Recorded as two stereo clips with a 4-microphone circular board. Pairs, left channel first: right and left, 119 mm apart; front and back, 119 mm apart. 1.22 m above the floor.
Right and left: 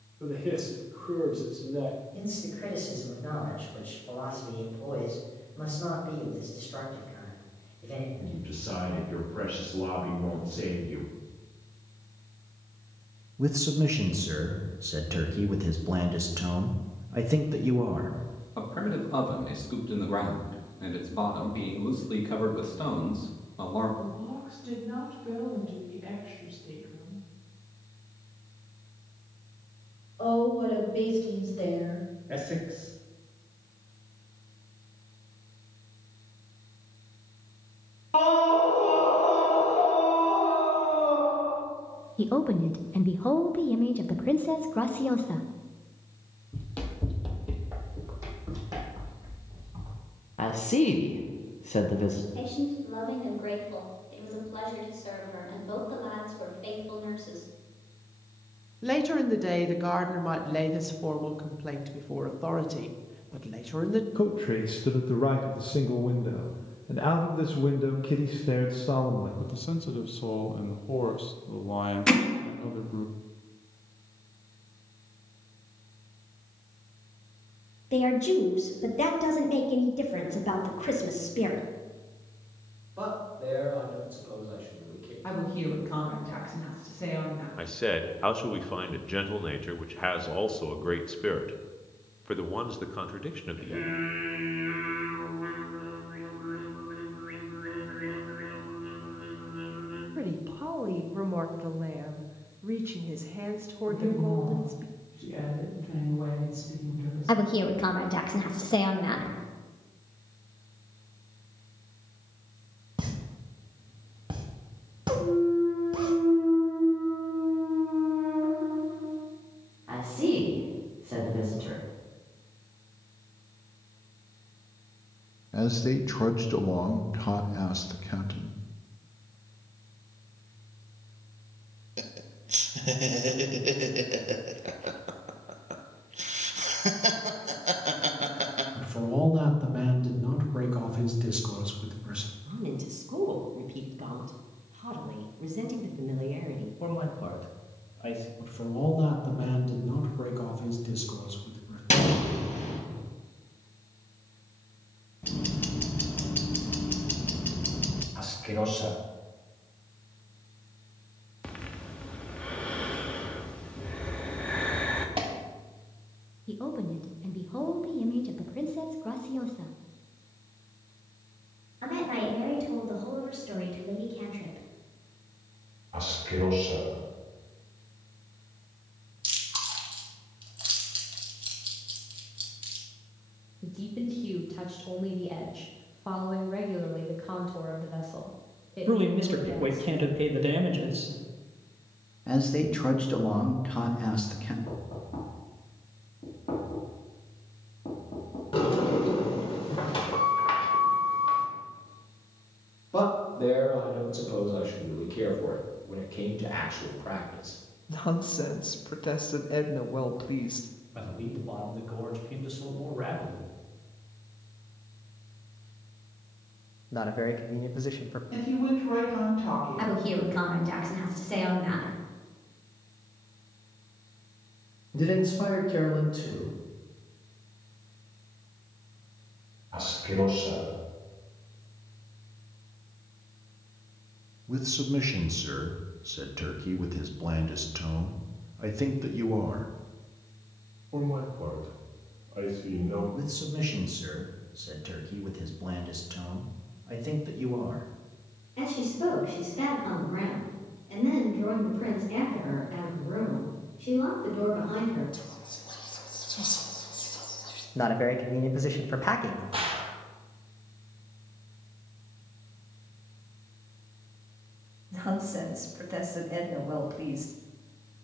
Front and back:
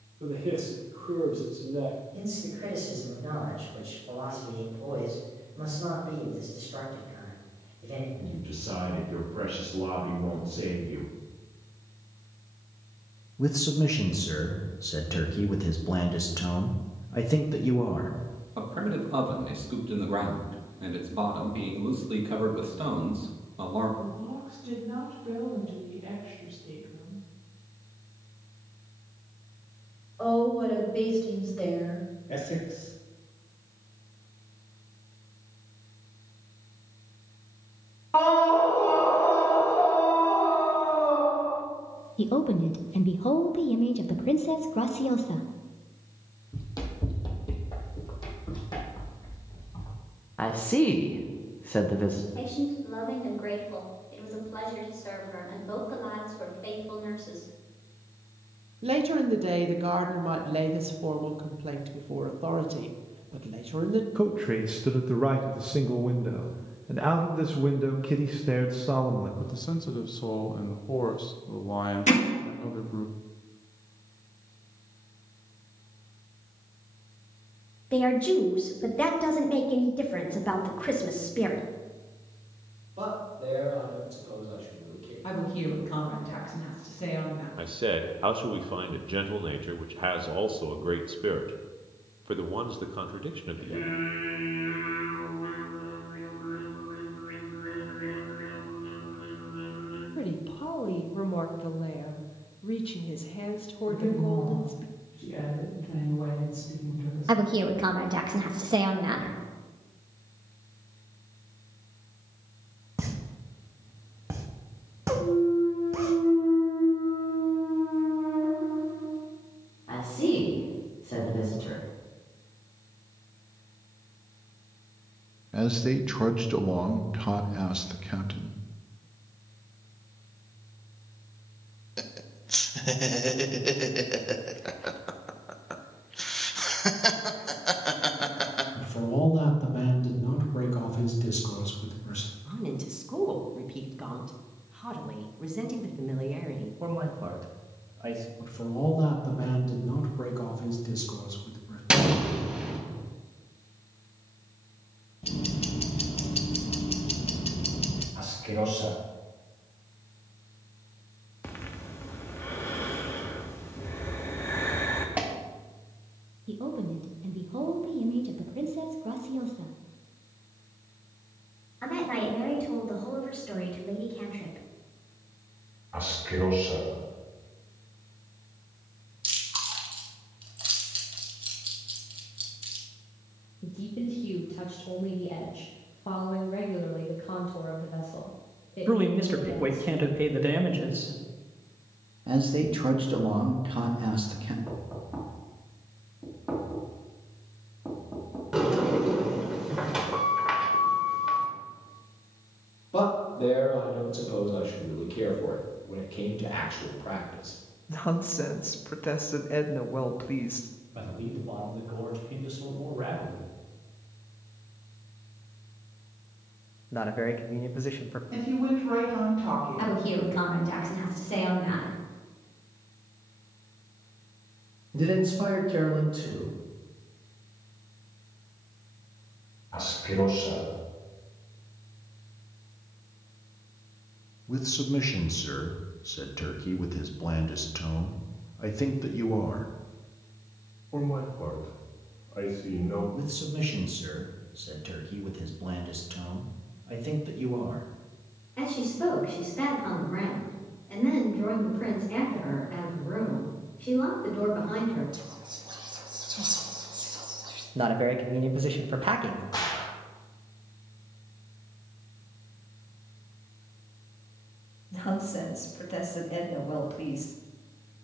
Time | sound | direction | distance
0.2 | a man speaking | 175° left | 3.5 m
2.1 | a man speaking | 165° right | 3.5 m
8.2 | a man speaking | 155° right | 4 m
13.4 | a man speaking | 40° left | 0.6 m
18.6 | a man speaking | 145° right | 1.3 m
24.0 | a woman speaking | 165° left | 3 m
30.2 | a woman speaking | 80° right | 3 m
32.3 | a man speaking | 15° left | 2.5 m
38.1 | a scream | 70° right | 0.9 m
42.2 | a woman speaking | 15° right | 0.6 m
46.5 | running footsteps | 35° right | 1.4 m
50.4 | a woman speaking | 75° right | 0.6 m
52.4 | a woman speaking | 65° right | 2.5 m
58.8 | a woman speaking | straight behind | 0.8 m
64.2 | a man speaking | 100° right | 0.6 m
69.4 | a man speaking | 55° right | 0.5 m
72.1 | hammering | 5° right | 1.7 m
77.9 | a woman speaking | 80° right | 1.2 m
83.0 | a man speaking | 165° left | 3.5 m
85.2 | a woman speaking | 25° right | 1.8 m
87.6 | a man speaking | 170° right | 0.6 m
93.6 | singing | 10° left | 1.6 m
100.2 | a woman speaking | 25° left | 0.9 m
103.9 | a woman speaking | 35° right | 2.5 m
107.3 | a woman speaking | 135° right | 0.8 m
113.0 | a pop | 120° left | 0.8 m
115.2 | a clunk | 5° right | 1.5 m
119.9 | a woman speaking | 20° left | 2.5 m
125.5 | a man speaking | 105° right | 0.6 m
132.0 | laughter | 85° left | 0.7 m
138.8 | a man speaking | 10° left | 1.5 m
142.4 | a woman speaking | 95° left | 1.1 m
146.8 | a man speaking | 120° right | 1.1 m
148.4 | a man speaking | 60° right | 1.4 m
151.9 | an explosion | 100° right | 1.1 m
155.2 | ticking | 20° right | 0.6 m
158.2 | a man speaking | 175° right | 2 m
161.4 | breathing | 25° right | 0.7 m
165.2 | an alarm | 105° left | 1.1 m
166.5 | a woman speaking | 170° right | 0.7 m
171.8 | a woman speaking | 75° left | 2 m
175.9 | a man speaking | 110° left | 2 m
179.2 | chewing | 135° left | 1.2 m
183.6 | a woman speaking | straight ahead | 0.9 m
188.9 | a man speaking | 110° left | 1.0 m
192.3 | a man speaking | 170° right | 0.9 m
194.7 | knocking | 105° right | 1.8 m
198.5 | a sliding door | 100° right | 1.2 m
202.9 | a man speaking | 30° right | 2.5 m
207.9 | a woman speaking | 65° right | 0.7 m
210.9 | a man speaking | 175° right | 2.5 m
216.9 | a man speaking | 60° right | 0.6 m
218.3 | a woman speaking | 125° right | 3 m
219.8 | a woman speaking | 5° right | 2.5 m
224.9 | a man speaking | 140° right | 1.2 m
229.7 | a man speaking | 50° left | 3 m
234.5 | a man speaking | 45° left | 0.8 m
240.9 | a man speaking | 65° left | 1.9 m
243.1 | a man speaking | 150° left | 1.4 m
248.6 | a woman speaking | 75° right | 3.5 m
255.1 | whispering | 135° right | 1.1 m
257.8 | a man speaking | 150° right | 0.7 m
259.5 | a gunshot | 55° left | 0.8 m
264.9 | a woman speaking | 25° left | 1.7 m